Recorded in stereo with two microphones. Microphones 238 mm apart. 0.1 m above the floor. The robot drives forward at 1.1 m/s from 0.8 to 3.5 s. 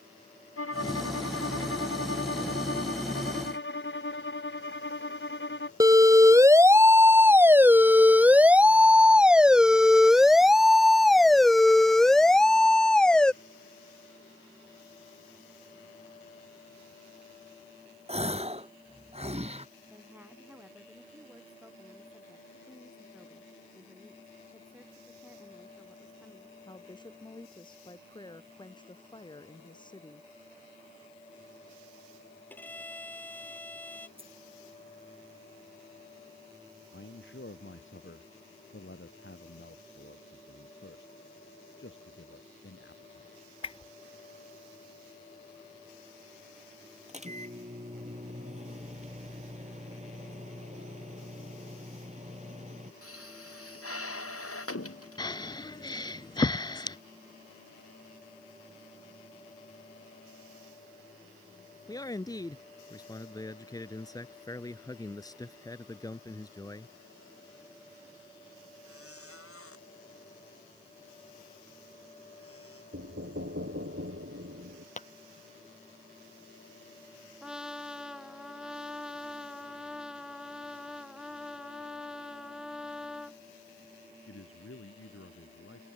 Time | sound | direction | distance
0.6 | a violin | 70° left (ahead or behind) | ?
5.8 | a siren | 15° right (ahead or behind) | ?
18.1 | a gasp | 30° right (ahead or behind) | ?
19.9 | a woman speaking | 10° right (ahead or behind) | ?
26.7 | a woman speaking | 20° left (ahead or behind) | ?
32.5 | a violin | 5° left (ahead or behind) | ?
34.2 | a dropped coin | 25° right (ahead or behind) | ?
36.9 | a man speaking | 55° left (ahead or behind) | ?
43.6 | a whoosh | 25° left (ahead or behind) | ?
47.1 | a microwave | 30° right (ahead or behind) | ?
53.0 | a pop | 70° left (ahead or behind) | ?
55.2 | breathing | 20° left (ahead or behind) | ?
61.9 | a man speaking | 15° left (ahead or behind) | ?
68.8 | a squeak | 70° left (ahead or behind) | ?
72.9 | knocking | 60° right (ahead or behind) | ?
75.0 | tapping | 35° left (ahead or behind) | ?
77.4 | a trumpet | 5° right (ahead or behind) | ?
84.3 | a man speaking | 65° left (ahead or behind) | ?